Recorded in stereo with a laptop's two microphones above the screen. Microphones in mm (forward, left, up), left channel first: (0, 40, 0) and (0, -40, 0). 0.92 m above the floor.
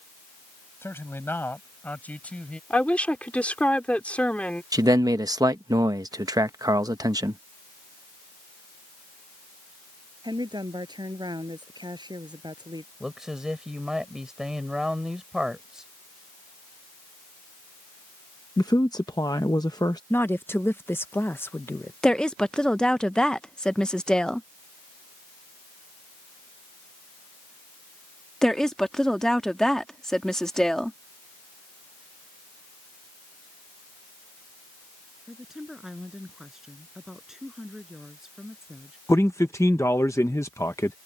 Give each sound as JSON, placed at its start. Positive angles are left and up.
{"t": 0.8, "sound": "a man speaking", "side_deg": 30}
{"t": 2.7, "sound": "a woman speaking", "side_deg": 15}
{"t": 4.7, "sound": "a man speaking", "side_deg": -55}
{"t": 10.2, "sound": "a woman speaking", "side_deg": -65}
{"t": 13.0, "sound": "a man speaking", "side_deg": -5}
{"t": 18.6, "sound": "a woman speaking", "side_deg": 60}
{"t": 20.1, "sound": "a woman speaking", "side_deg": 30}
{"t": 22.0, "sound": "a woman speaking", "side_deg": 10}
{"t": 28.4, "sound": "a woman speaking", "side_deg": 5}
{"t": 35.3, "sound": "a woman speaking", "side_deg": -5}
{"t": 39.1, "sound": "a man speaking", "side_deg": 40}